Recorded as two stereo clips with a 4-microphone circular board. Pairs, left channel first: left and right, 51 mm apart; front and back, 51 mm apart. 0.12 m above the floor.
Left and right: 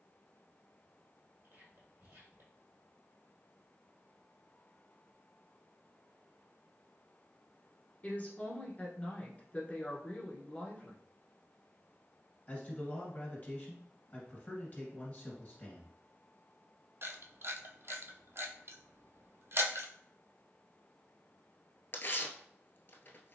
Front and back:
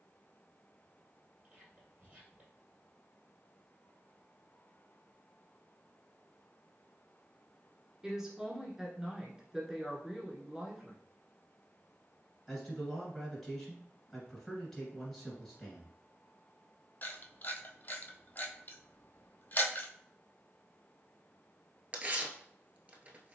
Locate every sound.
1.4 s whispering: 120° right, 2 m
8.0 s a woman speaking: 115° left, 1.3 m
12.5 s a man speaking: 85° left, 1.7 m
17.0 s a camera shutter: 50° right, 0.7 m
21.9 s tearing paper: 125° left, 0.7 m